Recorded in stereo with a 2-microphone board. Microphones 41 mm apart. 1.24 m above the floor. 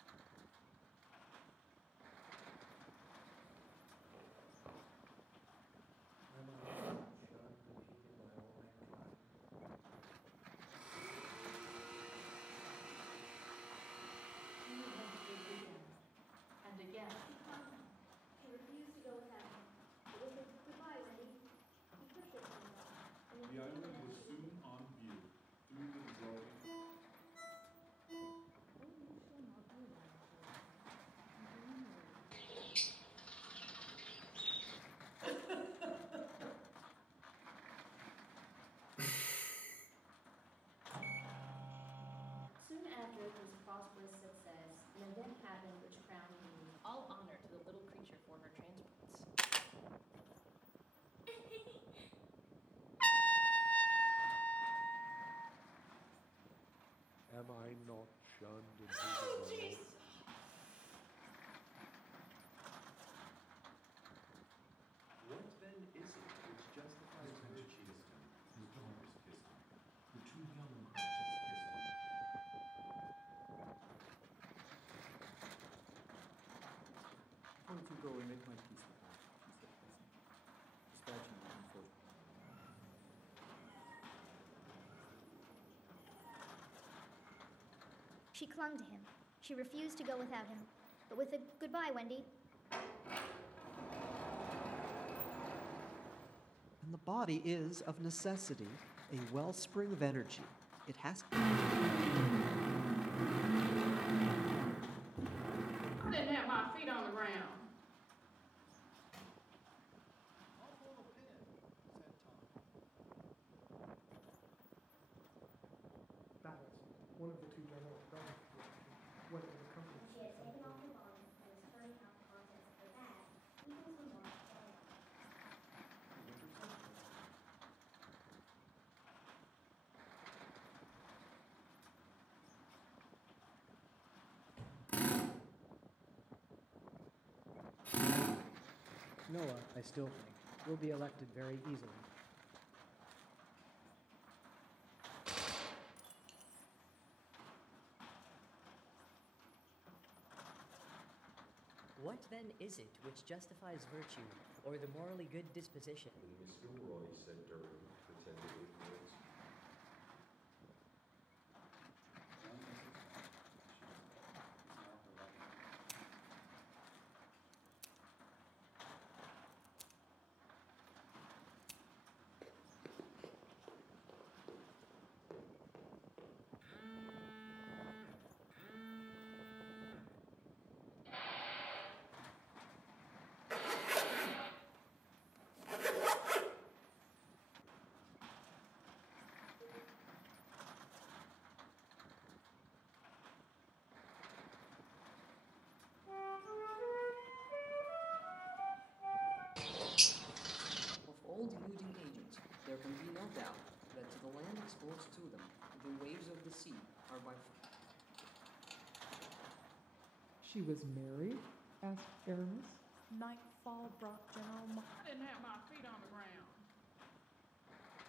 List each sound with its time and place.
3.4 s a zipper: 45° right (ahead or behind), 3.5 m
6.3 s a man speaking: 85° right, 4 m
10.7 s a blender: 20° right (ahead or behind), 3 m
14.6 s a woman speaking: 35° right (ahead or behind), 4 m
17.2 s a woman speaking: 50° left (ahead or behind), 3 m
23.5 s a man speaking: 45° left (ahead or behind), 2.5 m
26.6 s a ringtone: 20° left (ahead or behind), 7 m
28.8 s a woman speaking: 60° right (ahead or behind), 1.8 m
32.3 s a bird: 30° left (ahead or behind), 0.7 m
35.2 s a giggle: 20° right (ahead or behind), 4 m
39.0 s breathing: 40° left (ahead or behind), 2 m
40.9 s a microwave: 60° right (ahead or behind), 0.6 m
42.6 s a woman speaking: 45° right (ahead or behind), 4.5 m
46.8 s a woman speaking: centre (ahead or behind), 2.5 m
49.4 s a camera shutter: 20° left (ahead or behind), 0.6 m
51.3 s a giggle: 35° left (ahead or behind), 3.5 m
53.0 s a trumpet: 35° left (ahead or behind), 0.5 m
57.3 s a man speaking: 40° left (ahead or behind), 0.5 m
58.8 s a shout: 25° right (ahead or behind), 4 m
65.2 s a man speaking: 30° right (ahead or behind), 2.5 m
67.2 s a man speaking: 15° left (ahead or behind), 7 m
70.9 s a trumpet: 10° left (ahead or behind), 1.2 m
77.6 s a man speaking: 55° right (ahead or behind), 1.2 m
82.0 s a squeak: 75° right (ahead or behind), 4.5 m
88.3 s a woman speaking: centre (ahead or behind), 0.9 m
92.7 s a sliding door: 35° left (ahead or behind), 3 m
96.8 s a man speaking: 10° left (ahead or behind), 0.5 m
101.3 s a drill: 10° right (ahead or behind), 3 m
106.0 s a woman speaking: 20° left (ahead or behind), 4.5 m
109.1 s knocking: 5° left (ahead or behind), 4 m
110.6 s a man speaking: 10° left (ahead or behind), 2.5 m
116.4 s a man speaking: 40° left (ahead or behind), 1.3 m
119.9 s a woman speaking: 65° left (ahead or behind), 5.5 m
126.2 s a man speaking: 40° left (ahead or behind), 3 m
130.9 s a thud: 35° left (ahead or behind), 9 m
134.9 s a drill: 40° left (ahead or behind), 2.5 m
139.3 s a man speaking: 15° left (ahead or behind), 0.5 m
145.3 s a gunshot: 15° right (ahead or behind), 0.7 m
152.0 s a man speaking: 15° left (ahead or behind), 0.6 m
156.2 s a man speaking: 45° right (ahead or behind), 3.5 m
162.4 s a man speaking: 45° left (ahead or behind), 3 m
165.9 s scissors: 5° left (ahead or behind), 1.1 m
172.4 s running footsteps: 15° right (ahead or behind), 1.2 m; by 176.3 s 10° right (ahead or behind), 5.5 m
176.6 s a phone buzzing: 20° right (ahead or behind), 1.5 m
181.1 s dishes clattering: 25° left (ahead or behind), 4.5 m
183.5 s a zipper: 5° right (ahead or behind), 1.4 m
189.6 s a cowbell: 80° left, 2.5 m
196.1 s a flute: 60° left (ahead or behind), 7 m
199.6 s a bird: 10° right (ahead or behind), 0.6 m
201.1 s a man speaking: 20° left (ahead or behind), 2 m
207.6 s footsteps: 15° left (ahead or behind), 1.6 m; by 209.8 s centre (ahead or behind), 1.2 m
210.4 s a woman speaking: 50° right (ahead or behind), 0.6 m
213.1 s a woman speaking: 70° left (ahead or behind), 1.2 m
214.9 s a woman speaking: 35° left (ahead or behind), 2.0 m